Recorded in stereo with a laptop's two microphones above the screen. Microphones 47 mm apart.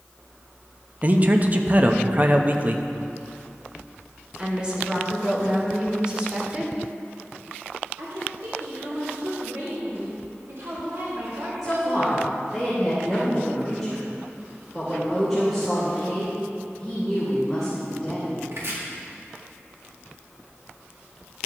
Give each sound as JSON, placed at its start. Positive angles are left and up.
{"t": 1.0, "sound": "a man speaking", "side_deg": -35, "distance_m": 0.8}
{"t": 4.4, "sound": "a woman speaking", "side_deg": -20, "distance_m": 2.5}
{"t": 8.0, "sound": "a woman speaking", "side_deg": -75, "distance_m": 2.0}
{"t": 11.6, "sound": "a woman speaking", "side_deg": 0, "distance_m": 3.0}
{"t": 18.5, "sound": "chopping", "side_deg": -60, "distance_m": 1.8}